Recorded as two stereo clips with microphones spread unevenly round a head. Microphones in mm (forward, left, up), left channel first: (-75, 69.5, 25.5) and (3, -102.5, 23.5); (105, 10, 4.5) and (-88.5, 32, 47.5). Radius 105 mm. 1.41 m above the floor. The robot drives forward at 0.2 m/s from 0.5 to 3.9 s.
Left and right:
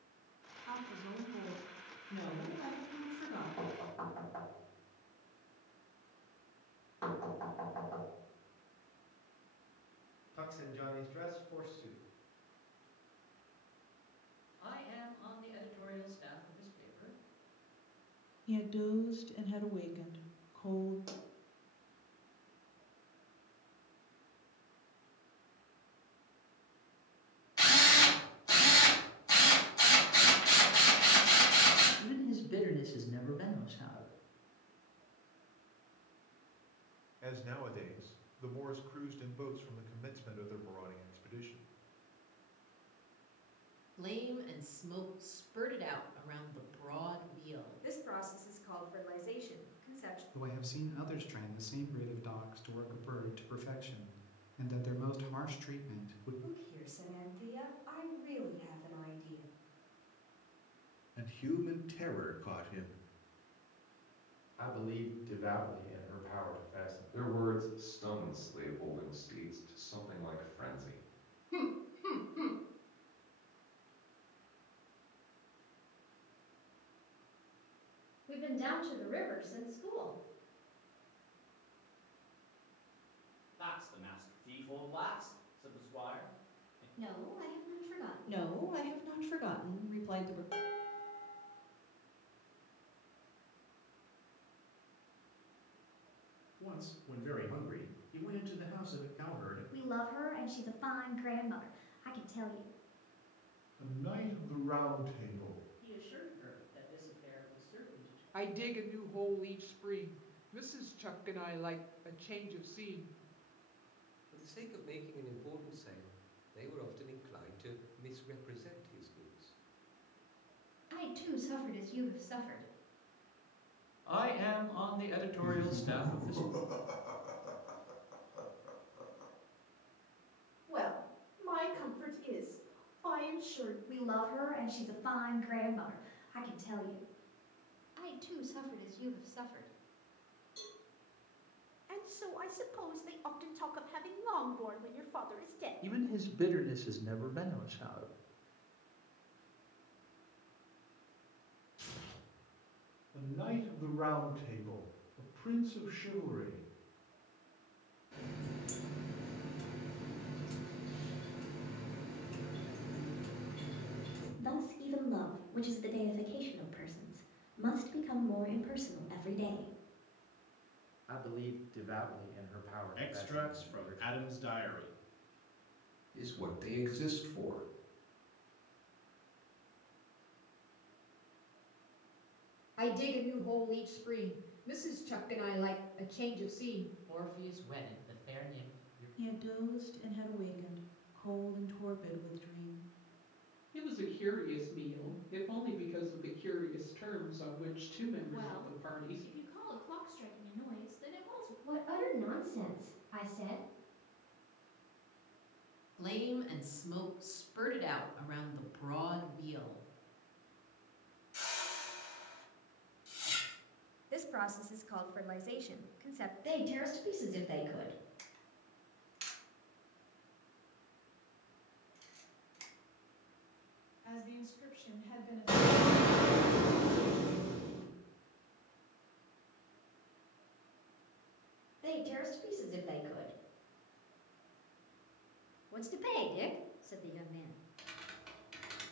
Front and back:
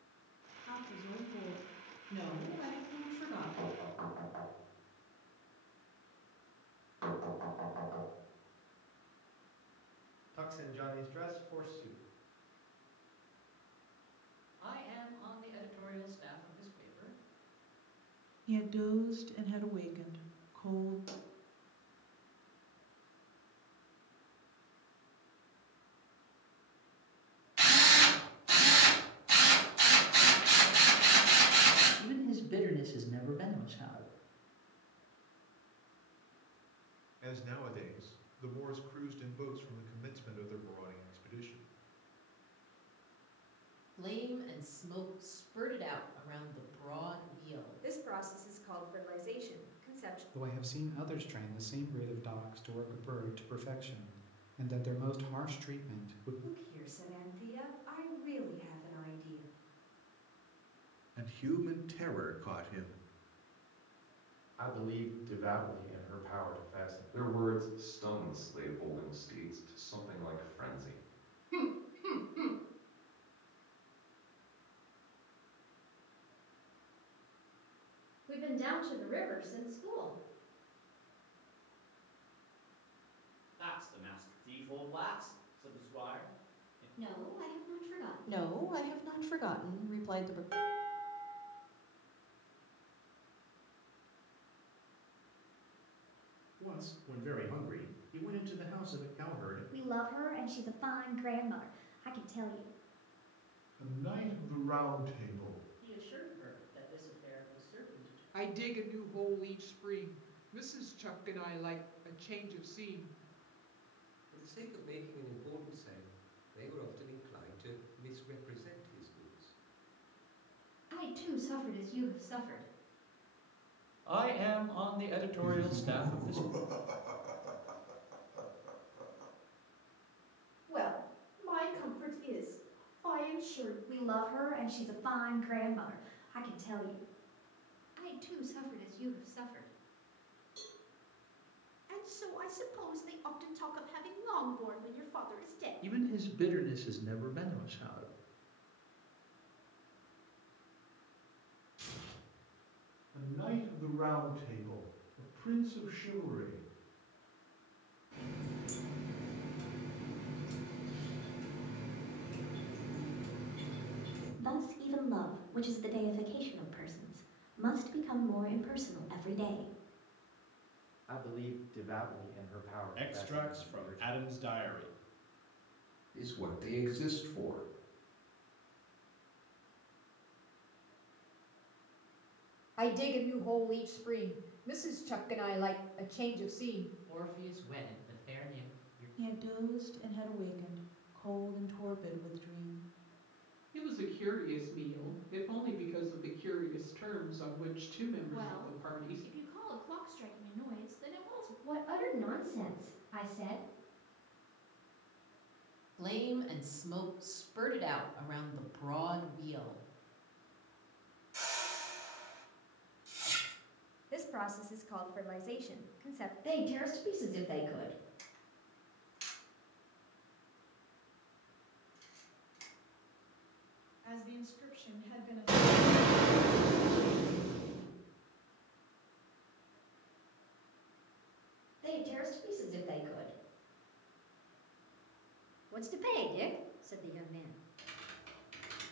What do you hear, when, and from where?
0.7 s a woman speaking: 50° right, 0.7 m; by 1.8 s 70° right, 0.6 m
2.1 s a woman speaking: 135° left, 1.4 m; by 3.5 s 140° left, 1.6 m
3.6 s knocking: 170° right, 1.5 m
10.3 s a man speaking: 145° left, 1.8 m
14.6 s a man speaking: 140° left, 1.3 m
18.5 s a woman speaking: 175° left, 0.6 m
21.1 s a pop: 140° right, 1.1 m
27.6 s a drill: 175° right, 1.8 m
32.0 s a man speaking: 120° left, 1.1 m
37.2 s a man speaking: 145° right, 0.9 m
44.0 s a woman speaking: 115° right, 1.0 m
47.8 s a woman speaking: 135° left, 0.9 m
50.3 s a man speaking: 115° left, 0.7 m
56.4 s a woman speaking: 140° right, 2 m
61.2 s a man speaking: 155° left, 0.6 m
64.6 s a man speaking: 155° left, 1.8 m
67.1 s a man speaking: 170° left, 1.7 m
71.5 s laughter: 170° right, 2.5 m
78.3 s a woman speaking: 170° left, 1.5 m
83.6 s a man speaking: 175° right, 1.6 m
87.0 s a woman speaking: 140° right, 2 m
88.3 s a woman speaking: 60° left, 0.6 m
90.5 s dishes clattering: 175° left, 0.9 m
96.6 s a man speaking: 135° left, 0.8 m
99.7 s a woman speaking: 115° left, 0.6 m
103.8 s a man speaking: 140° left, 2.0 m
105.8 s a woman speaking: 170° left, 1.5 m
108.3 s a woman speaking: 145° right, 0.7 m
114.3 s a man speaking: 155° right, 1.0 m
120.9 s a woman speaking: 110° right, 2 m
124.1 s a man speaking: 120° left, 0.9 m
125.4 s laughter: 130° left, 1.4 m
130.7 s a woman speaking: 145° right, 1.9 m
133.9 s a woman speaking: 155° left, 1.0 m
138.0 s a woman speaking: 135° right, 0.9 m
140.6 s a cowbell: 150° left, 2.5 m
141.9 s a woman speaking: 145° right, 0.8 m
145.8 s a man speaking: 140° right, 0.6 m
151.8 s tearing paper: straight behind, 1.5 m
153.1 s a man speaking: 170° right, 1.1 m
158.1 s a running tap: 160° right, 2.0 m
164.4 s a woman speaking: 155° left, 1.2 m
171.1 s a man speaking: 105° right, 1.2 m
173.0 s a man speaking: 110° left, 0.9 m
176.1 s a man speaking: 125° right, 1.8 m
182.8 s a woman speaking: 70° left, 0.6 m
187.1 s a man speaking: 135° right, 1.3 m
189.2 s a woman speaking: 100° left, 0.8 m
193.7 s a woman speaking: 170° left, 0.9 m
198.3 s a woman speaking: 135° left, 0.6 m
201.6 s a woman speaking: 125° right, 2 m
206.0 s a woman speaking: 105° left, 0.8 m
211.3 s a whoosh: 100° left, 0.8 m
214.1 s a woman speaking: 95° right, 0.5 m
216.4 s a woman speaking: 105° right, 1.6 m
218.2 s a camera shutter: 125° right, 1.1 m
224.0 s a woman speaking: 165° left, 2.5 m
225.5 s an explosion: straight behind, 2.5 m
231.8 s a woman speaking: 165° right, 2 m
235.7 s a woman speaking: 145° left, 0.8 m
237.8 s typing on a keyboard: 155° right, 1.1 m